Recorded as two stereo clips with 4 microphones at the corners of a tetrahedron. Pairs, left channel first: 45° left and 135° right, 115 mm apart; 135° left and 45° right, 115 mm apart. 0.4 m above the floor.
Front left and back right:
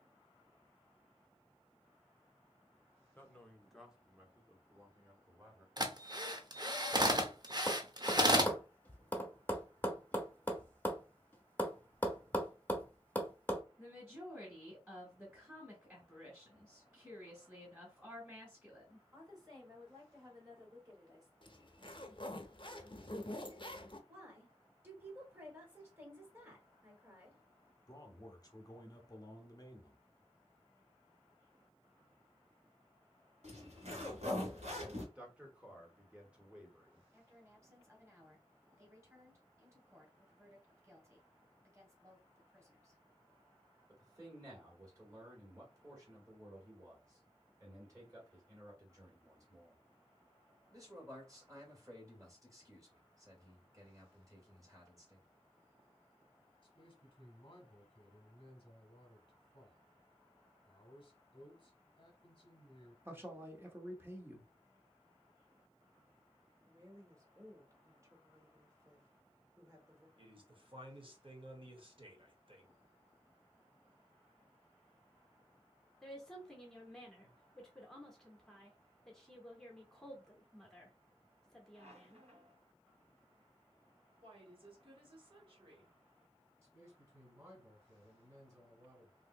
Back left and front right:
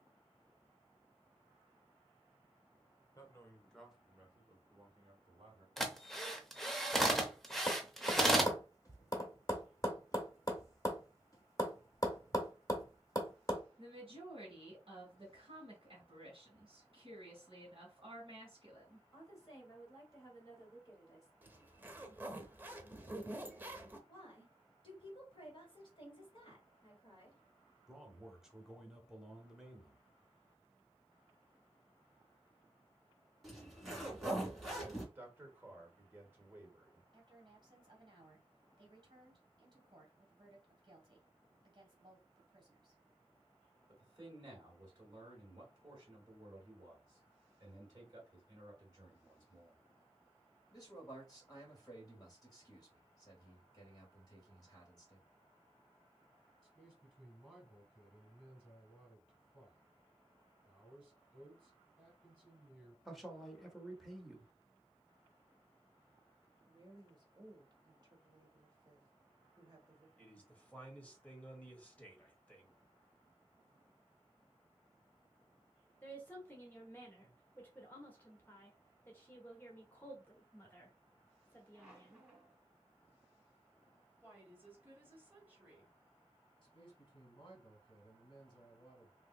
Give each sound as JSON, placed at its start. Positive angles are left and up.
{"t": 3.1, "sound": "a man speaking", "azimuth_deg": 105, "distance_m": 0.9}
{"t": 5.8, "sound": "a drill", "azimuth_deg": -140, "distance_m": 0.7}
{"t": 7.7, "sound": "tapping", "azimuth_deg": 110, "distance_m": 0.9}
{"t": 13.8, "sound": "a woman speaking", "azimuth_deg": -60, "distance_m": 1.5}
{"t": 19.1, "sound": "a woman speaking", "azimuth_deg": -175, "distance_m": 1.8}
{"t": 21.4, "sound": "a zipper", "azimuth_deg": 20, "distance_m": 0.6}
{"t": 24.1, "sound": "a woman speaking", "azimuth_deg": 165, "distance_m": 2.0}
{"t": 27.9, "sound": "a man speaking", "azimuth_deg": 35, "distance_m": 0.9}
{"t": 33.4, "sound": "a zipper", "azimuth_deg": -135, "distance_m": 1.7}
{"t": 35.1, "sound": "a man speaking", "azimuth_deg": -70, "distance_m": 1.1}
{"t": 37.1, "sound": "a woman speaking", "azimuth_deg": -75, "distance_m": 1.9}
{"t": 43.9, "sound": "a man speaking", "azimuth_deg": -85, "distance_m": 1.7}
{"t": 50.7, "sound": "a man speaking", "azimuth_deg": 175, "distance_m": 1.7}
{"t": 56.6, "sound": "a man speaking", "azimuth_deg": 55, "distance_m": 1.2}
{"t": 63.0, "sound": "a man speaking", "azimuth_deg": -130, "distance_m": 0.8}
{"t": 66.7, "sound": "a woman speaking", "azimuth_deg": -80, "distance_m": 1.2}
{"t": 70.2, "sound": "a man speaking", "azimuth_deg": -150, "distance_m": 1.2}
{"t": 76.0, "sound": "a woman speaking", "azimuth_deg": 120, "distance_m": 1.0}
{"t": 81.7, "sound": "a squeak", "azimuth_deg": -130, "distance_m": 2.0}
{"t": 84.2, "sound": "a woman speaking", "azimuth_deg": -115, "distance_m": 1.7}
{"t": 86.6, "sound": "a man speaking", "azimuth_deg": 170, "distance_m": 2.0}